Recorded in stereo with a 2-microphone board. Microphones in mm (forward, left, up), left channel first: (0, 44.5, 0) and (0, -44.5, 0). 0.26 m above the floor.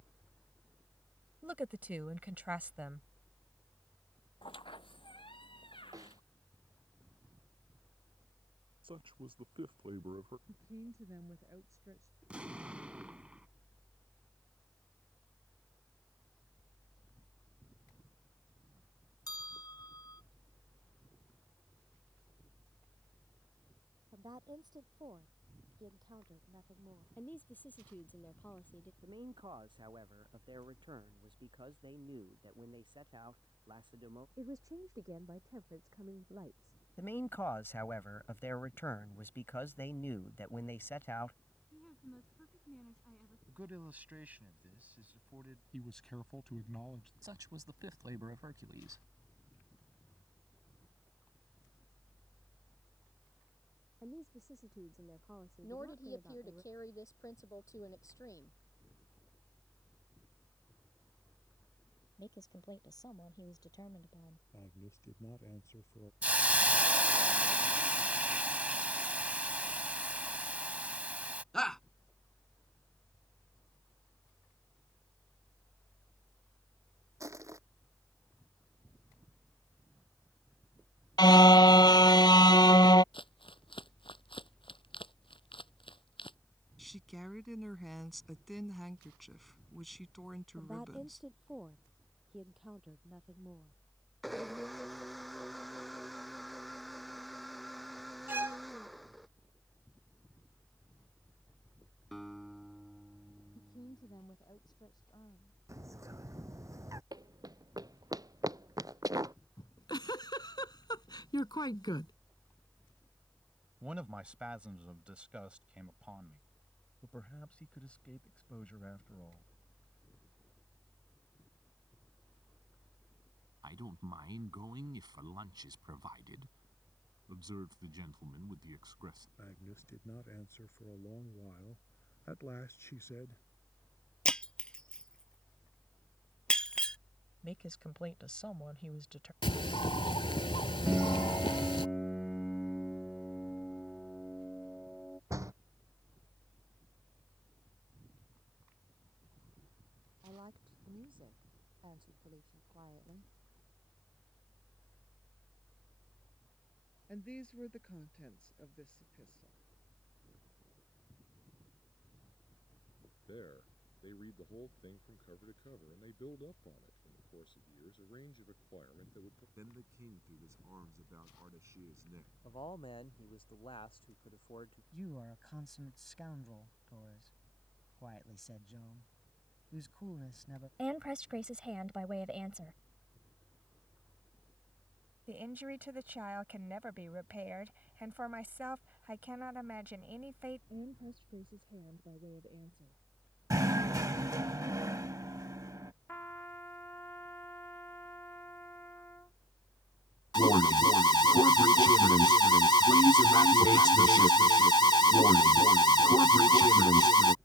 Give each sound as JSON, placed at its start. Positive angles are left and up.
{"t": 1.4, "sound": "a woman speaking", "side_deg": -15}
{"t": 4.4, "sound": "a squeak", "side_deg": 70}
{"t": 5.9, "sound": "a snare drum", "side_deg": -40}
{"t": 8.8, "sound": "a man speaking", "side_deg": -70}
{"t": 10.5, "sound": "a woman speaking", "side_deg": -35}
{"t": 12.2, "sound": "an explosion", "side_deg": -15}
{"t": 19.3, "sound": "a bell", "side_deg": 50}
{"t": 24.1, "sound": "a woman speaking", "side_deg": -50}
{"t": 27.2, "sound": "a woman speaking", "side_deg": 20}
{"t": 29.0, "sound": "a man speaking", "side_deg": -60}
{"t": 34.4, "sound": "a woman speaking", "side_deg": -40}
{"t": 37.0, "sound": "a man speaking", "side_deg": 25}
{"t": 41.7, "sound": "a woman speaking", "side_deg": 5}
{"t": 43.5, "sound": "a man speaking", "side_deg": -15}
{"t": 45.7, "sound": "a man speaking", "side_deg": 5}
{"t": 47.2, "sound": "a man speaking", "side_deg": -40}
{"t": 54.0, "sound": "a woman speaking", "side_deg": 0}
{"t": 55.6, "sound": "a woman speaking", "side_deg": 35}
{"t": 62.2, "sound": "a woman speaking", "side_deg": 45}
{"t": 64.5, "sound": "a man speaking", "side_deg": 30}
{"t": 66.2, "sound": "a hiss", "side_deg": -15}
{"t": 71.5, "sound": "a shout", "side_deg": 5}
{"t": 77.2, "sound": "crushing", "side_deg": -35}
{"t": 81.2, "sound": "a car horn", "side_deg": 50}
{"t": 83.1, "sound": "crumpling", "side_deg": 70}
{"t": 86.8, "sound": "a woman speaking", "side_deg": 0}
{"t": 90.6, "sound": "a woman speaking", "side_deg": -5}
{"t": 94.2, "sound": "a blender", "side_deg": 0}
{"t": 98.3, "sound": "a violin", "side_deg": -25}
{"t": 102.1, "sound": "a guitar", "side_deg": 0}
{"t": 103.5, "sound": "a woman speaking", "side_deg": 50}
{"t": 105.7, "sound": "a bird", "side_deg": -35}
{"t": 107.1, "sound": "running footsteps", "side_deg": -45}
{"t": 109.6, "sound": "a giggle", "side_deg": 55}
{"t": 113.8, "sound": "a man speaking", "side_deg": -15}
{"t": 117.0, "sound": "a man speaking", "side_deg": 15}
{"t": 123.6, "sound": "a man speaking", "side_deg": -50}
{"t": 129.4, "sound": "a man speaking", "side_deg": 30}
{"t": 134.2, "sound": "breaking glass", "side_deg": 10}
{"t": 137.4, "sound": "a woman speaking", "side_deg": 10}
{"t": 139.4, "sound": "a bird", "side_deg": 75}
{"t": 140.9, "sound": "a piano", "side_deg": 5}
{"t": 145.3, "sound": "a door slam", "side_deg": -35}
{"t": 150.2, "sound": "a woman speaking", "side_deg": -65}
{"t": 157.1, "sound": "a woman speaking", "side_deg": 10}
{"t": 163.3, "sound": "a man speaking", "side_deg": 60}
{"t": 169.6, "sound": "a man speaking", "side_deg": -35}
{"t": 172.4, "sound": "a man speaking", "side_deg": 75}
{"t": 174.9, "sound": "a man speaking", "side_deg": 5}
{"t": 180.8, "sound": "a woman speaking", "side_deg": -10}
{"t": 185.3, "sound": "a woman speaking", "side_deg": -20}
{"t": 190.7, "sound": "a woman speaking", "side_deg": -65}
{"t": 193.5, "sound": "knocking", "side_deg": -40}
{"t": 196.1, "sound": "a trumpet", "side_deg": 20}
{"t": 200.3, "sound": "an alarm", "side_deg": 55}